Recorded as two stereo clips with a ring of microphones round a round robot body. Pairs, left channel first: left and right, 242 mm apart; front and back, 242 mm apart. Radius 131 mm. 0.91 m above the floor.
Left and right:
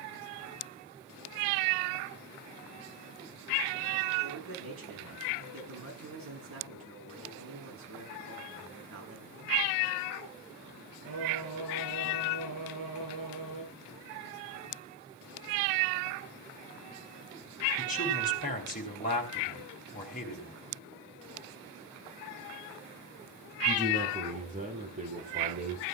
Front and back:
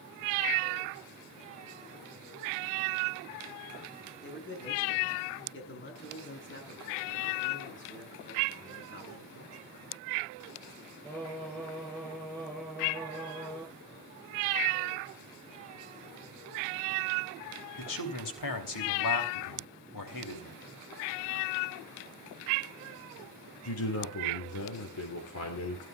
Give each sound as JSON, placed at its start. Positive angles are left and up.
{"t": 4.2, "sound": "a man speaking", "azimuth_deg": -45, "distance_m": 9.0}
{"t": 11.1, "sound": "singing", "azimuth_deg": -85, "distance_m": 8.5}
{"t": 17.8, "sound": "a man speaking", "azimuth_deg": 25, "distance_m": 3.5}
{"t": 23.6, "sound": "a man speaking", "azimuth_deg": -25, "distance_m": 3.0}